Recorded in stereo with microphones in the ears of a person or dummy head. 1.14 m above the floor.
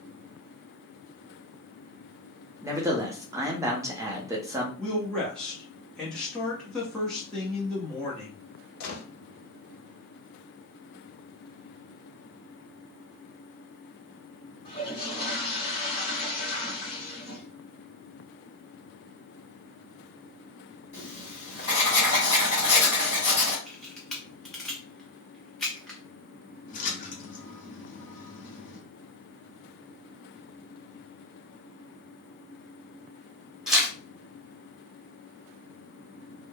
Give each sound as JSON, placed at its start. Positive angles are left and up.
{"t": 2.6, "sound": "a man speaking", "side_deg": -15, "distance_m": 0.5}
{"t": 4.8, "sound": "a man speaking", "side_deg": 5, "distance_m": 0.7}
{"t": 8.8, "sound": "a gunshot", "side_deg": 50, "distance_m": 0.7}
{"t": 14.7, "sound": "a toilet flushing", "side_deg": 25, "distance_m": 1.1}
{"t": 20.9, "sound": "writing", "side_deg": 40, "distance_m": 1.4}
{"t": 23.7, "sound": "a camera shutter", "side_deg": 5, "distance_m": 0.7}
{"t": 26.7, "sound": "a splash", "side_deg": 45, "distance_m": 0.8}
{"t": 33.7, "sound": "tearing paper", "side_deg": -5, "distance_m": 0.6}